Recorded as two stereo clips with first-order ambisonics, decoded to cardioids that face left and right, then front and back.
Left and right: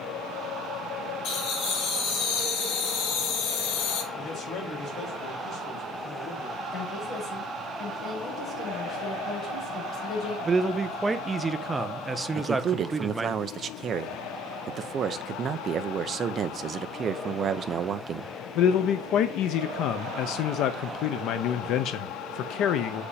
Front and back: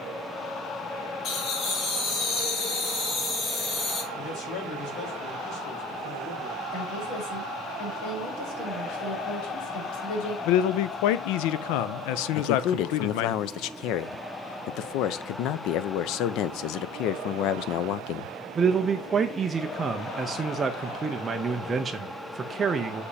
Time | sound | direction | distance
1.2 | laughter | 55° left | 6 m
4.1 | a man speaking | 35° left | 4.5 m
6.7 | a woman speaking | 20° left | 6 m
10.4 | a man speaking | 10° right | 0.6 m
12.3 | a man speaking | 30° right | 0.6 m
18.6 | a man speaking | 110° left | 0.6 m